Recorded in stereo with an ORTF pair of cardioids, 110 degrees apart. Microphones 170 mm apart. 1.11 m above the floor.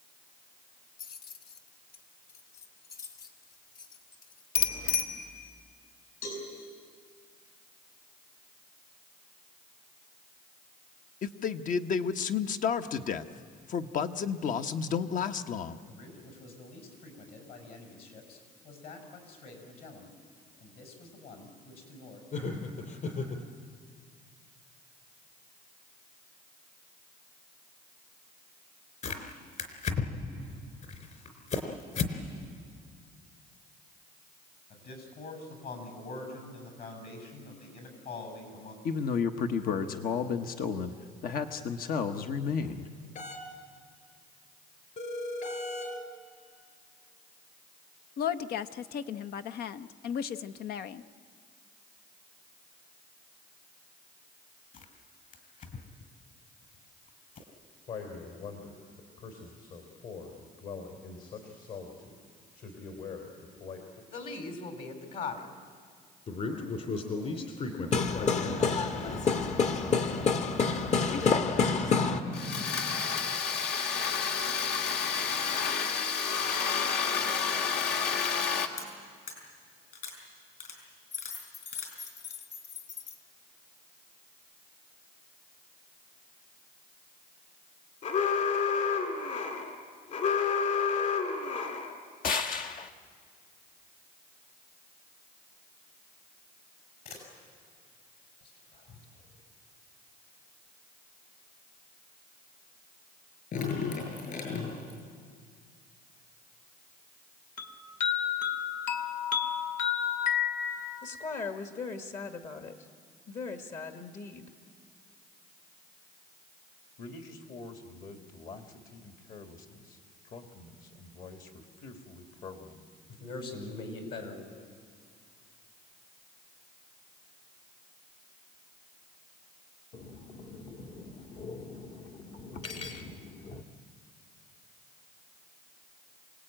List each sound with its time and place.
1.0 s keys jangling: 65° left, 1.2 m; by 4.5 s 55° left, 4 m
4.5 s a bicycle bell: 60° left, 3 m
6.2 s a cowbell: 55° left, 8.5 m
11.2 s a man speaking: 50° left, 1.2 m
15.9 s a man speaking: 60° left, 7 m
22.3 s laughter: 50° left, 5 m
29.0 s tearing paper: 45° left, 3.5 m
34.7 s a man speaking: 65° left, 8 m
38.9 s a man speaking: 60° left, 1.2 m
43.1 s a doorbell: 50° left, 5 m
45.0 s a phone ringing: 40° left, 2 m
48.2 s a woman speaking: 65° left, 0.9 m
54.7 s tearing paper: 50° left, 3.5 m
57.9 s a man speaking: 60° left, 4 m
64.1 s a woman speaking: 55° left, 4 m
66.3 s a man speaking: 45° left, 3 m
67.9 s hammering: 40° left, 1.3 m
72.3 s sawing: 70° left, 2.0 m
78.8 s cutlery clinking: 55° left, 6.5 m
81.1 s keys jangling: 40° left, 1.8 m
88.0 s an alarm: 50° left, 3.5 m
92.2 s a gunshot: 55° left, 1.2 m
97.0 s a camera shutter: 60° left, 7.5 m
98.4 s whispering: 65° left, 6.5 m
103.5 s dripping: 55° left, 8.5 m
107.6 s a chime: 50° left, 2 m
111.0 s a woman speaking: 45° left, 1.9 m
117.0 s a man speaking: 55° left, 2.5 m
123.1 s a man speaking: 70° left, 6.5 m
129.9 s breathing: 55° left, 1.7 m
132.6 s cutlery clinking: 40° left, 2.5 m